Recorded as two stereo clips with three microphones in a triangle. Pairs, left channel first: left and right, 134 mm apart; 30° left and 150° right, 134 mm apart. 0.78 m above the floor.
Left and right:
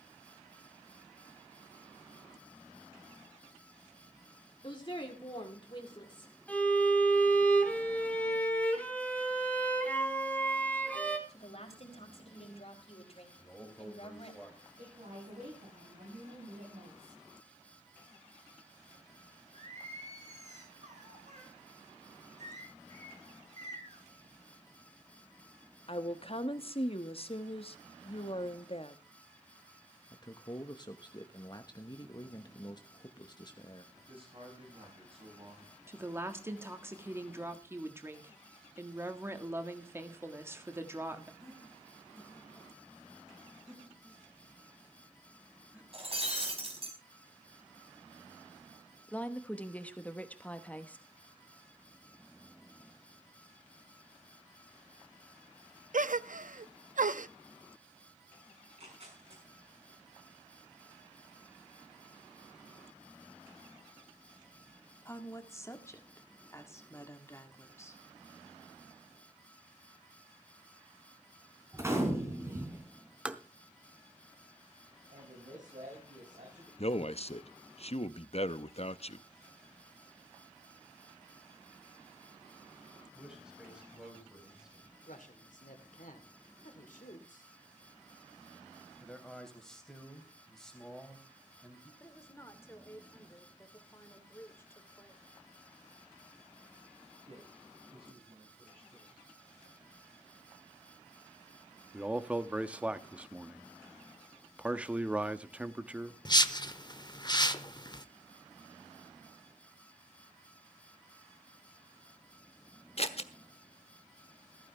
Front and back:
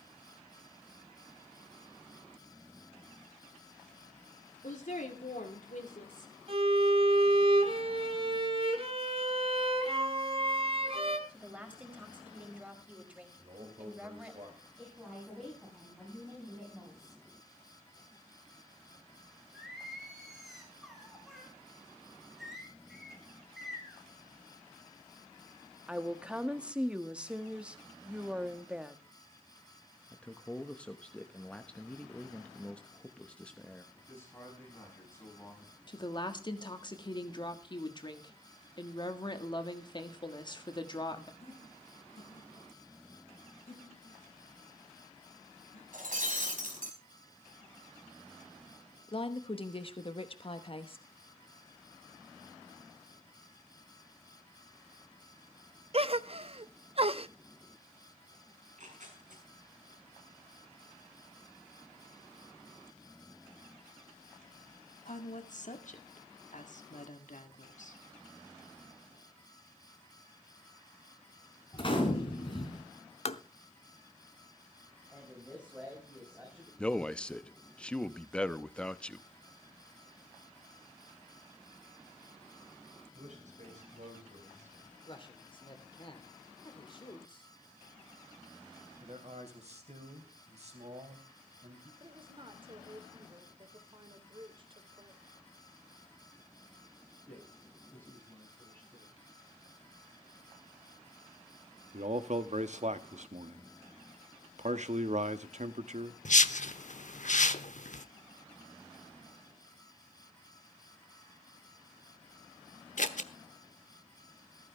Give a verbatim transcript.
It was very warm, windless. To the last intoxicating drop he would drink, in reverent it flies away from him when he may need it most. I will come and see you as soon as you are in bed. I took hold of Soapstick and lapsed immediately into the most hopeless despair. This hardly mattered so long. To the last intoxicating drop he would drink, in reverent loving thankfulness for the drop. Line the pudding dish with a rich pie paste. On what subject? Asked Madame Danvers. And in this way he is such a... No, I said. She will be better without you. Lucian's face glowed with instinct. Russians never can. But he shoots. Their eyes were still and small, and but it was not till eight hundred that the final breach took place. Yeah, this was my first day. We all felt very slack this morning. Partially rise of temperature.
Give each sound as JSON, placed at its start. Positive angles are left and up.
{"t": 4.6, "sound": "a woman speaking", "azimuth_deg": 40, "distance_m": 2.0}
{"t": 6.5, "sound": "a violin", "azimuth_deg": 170, "distance_m": 2.0}
{"t": 11.3, "sound": "a woman speaking", "azimuth_deg": 130, "distance_m": 4.5}
{"t": 13.4, "sound": "a man speaking", "azimuth_deg": 180, "distance_m": 4.0}
{"t": 14.8, "sound": "a woman speaking", "azimuth_deg": -60, "distance_m": 7.0}
{"t": 19.5, "sound": "singing", "azimuth_deg": -60, "distance_m": 5.5}
{"t": 25.9, "sound": "a woman speaking", "azimuth_deg": 130, "distance_m": 1.1}
{"t": 30.1, "sound": "a man speaking", "azimuth_deg": 105, "distance_m": 1.0}
{"t": 33.9, "sound": "a man speaking", "azimuth_deg": -45, "distance_m": 7.0}
{"t": 35.9, "sound": "a woman speaking", "azimuth_deg": -20, "distance_m": 1.7}
{"t": 41.4, "sound": "laughter", "azimuth_deg": -10, "distance_m": 8.0}
{"t": 45.9, "sound": "breaking glass", "azimuth_deg": -135, "distance_m": 3.5}
{"t": 49.1, "sound": "a woman speaking", "azimuth_deg": 15, "distance_m": 1.0}
{"t": 55.9, "sound": "a gasp", "azimuth_deg": -105, "distance_m": 0.5}
{"t": 58.6, "sound": "tearing paper", "azimuth_deg": -130, "distance_m": 6.0}
{"t": 65.0, "sound": "a woman speaking", "azimuth_deg": 25, "distance_m": 1.7}
{"t": 71.7, "sound": "a gunshot", "azimuth_deg": -20, "distance_m": 3.5}
{"t": 73.2, "sound": "tapping", "azimuth_deg": -10, "distance_m": 0.7}
{"t": 75.1, "sound": "a man speaking", "azimuth_deg": -70, "distance_m": 5.0}
{"t": 76.8, "sound": "a man speaking", "azimuth_deg": 110, "distance_m": 0.7}
{"t": 83.2, "sound": "a man speaking", "azimuth_deg": -175, "distance_m": 4.0}
{"t": 85.1, "sound": "a man speaking", "azimuth_deg": 80, "distance_m": 2.5}
{"t": 89.0, "sound": "a man speaking", "azimuth_deg": 175, "distance_m": 3.5}
{"t": 92.0, "sound": "a woman speaking", "azimuth_deg": 160, "distance_m": 2.5}
{"t": 97.3, "sound": "a man speaking", "azimuth_deg": -45, "distance_m": 8.0}
{"t": 101.9, "sound": "a man speaking", "azimuth_deg": -170, "distance_m": 0.9}
{"t": 106.2, "sound": "a whoosh", "azimuth_deg": 35, "distance_m": 0.7}
{"t": 113.0, "sound": "scissors", "azimuth_deg": 50, "distance_m": 1.1}